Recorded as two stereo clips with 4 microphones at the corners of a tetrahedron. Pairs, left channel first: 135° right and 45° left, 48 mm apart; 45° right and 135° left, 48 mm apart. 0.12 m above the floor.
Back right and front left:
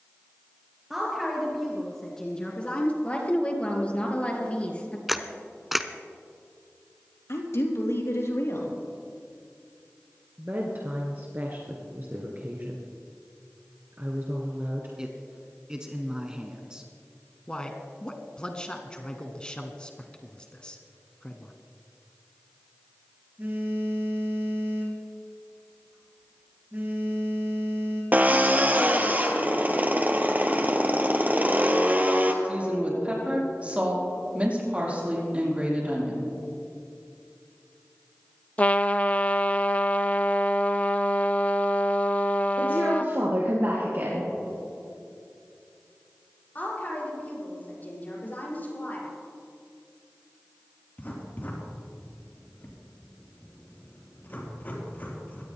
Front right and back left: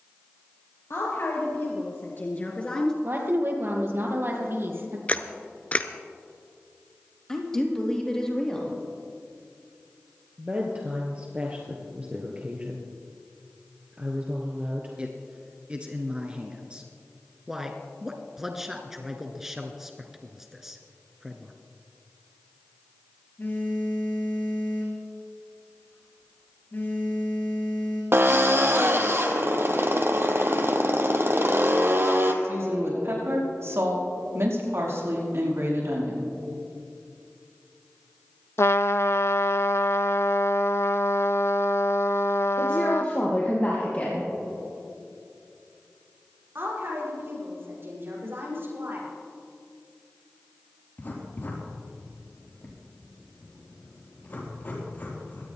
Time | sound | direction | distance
0.9 | a woman speaking | 40° right | 3.5 m
3.0 | a woman speaking | 165° left | 2.5 m
5.1 | a camera shutter | 40° right | 0.7 m
7.3 | a woman speaking | 125° right | 4 m
10.4 | a woman speaking | 75° left | 1.9 m
15.0 | a man speaking | 100° left | 1.3 m
17.5 | a man speaking | 155° right | 1.2 m
23.4 | a phone buzzing | 5° right | 5 m
28.1 | a drill | 100° left | 1.5 m
32.4 | a woman speaking | 110° left | 5.5 m
38.6 | a trumpet | 75° right | 0.6 m
42.6 | a woman speaking | 10° left | 3 m
46.5 | a woman speaking | 170° left | 6.5 m
51.0 | writing | 90° right | 4 m